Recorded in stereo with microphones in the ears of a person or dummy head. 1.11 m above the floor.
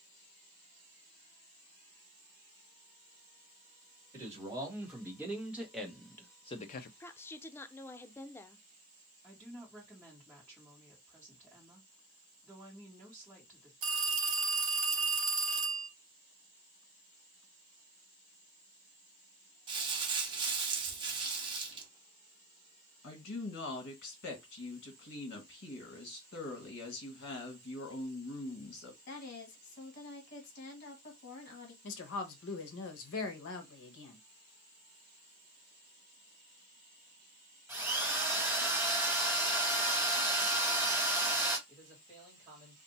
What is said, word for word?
It is wrong from beginning to end, said the caterpillar. Perhaps you did not know I had been there. I do not recommend matrimony at present to Emma, though I mean no slight to the... I do not expect you to clean up here as thoroughly as you have your own rooms up. That is, so that I could stand up before an audience. Mister Hobbs blew his nose very loudly again. It is a failing common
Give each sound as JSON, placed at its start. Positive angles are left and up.
{"t": 4.1, "sound": "a man speaking", "side_deg": -20, "distance_m": 1.8}
{"t": 7.0, "sound": "a woman speaking", "side_deg": 15, "distance_m": 0.5}
{"t": 9.2, "sound": "a woman speaking", "side_deg": -15, "distance_m": 1.6}
{"t": 13.8, "sound": "a phone ringing", "side_deg": -65, "distance_m": 1.3}
{"t": 19.7, "sound": "crumpling", "side_deg": -30, "distance_m": 0.7}
{"t": 23.0, "sound": "a woman speaking", "side_deg": 55, "distance_m": 1.5}
{"t": 29.1, "sound": "a woman speaking", "side_deg": 50, "distance_m": 1.6}
{"t": 31.8, "sound": "a woman speaking", "side_deg": 60, "distance_m": 0.9}
{"t": 37.7, "sound": "a drill", "side_deg": -10, "distance_m": 0.7}
{"t": 41.7, "sound": "a man speaking", "side_deg": -5, "distance_m": 1.7}